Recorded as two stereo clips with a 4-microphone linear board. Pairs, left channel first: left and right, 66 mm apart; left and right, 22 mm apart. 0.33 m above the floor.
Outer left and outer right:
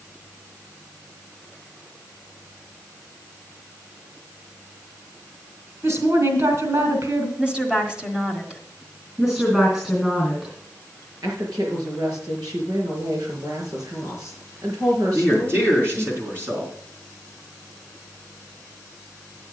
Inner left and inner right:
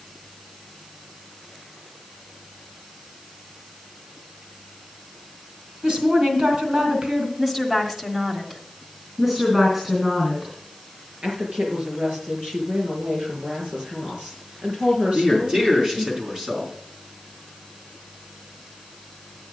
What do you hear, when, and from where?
5.8 s a woman speaking: 50° right (ahead or behind), 3 m
7.4 s a woman speaking: 15° right (ahead or behind), 1.8 m
9.2 s a woman speaking: 10° right (ahead or behind), 3.5 m
11.2 s a woman speaking: 70° right (ahead or behind), 5 m
15.1 s a man speaking: 40° right (ahead or behind), 4 m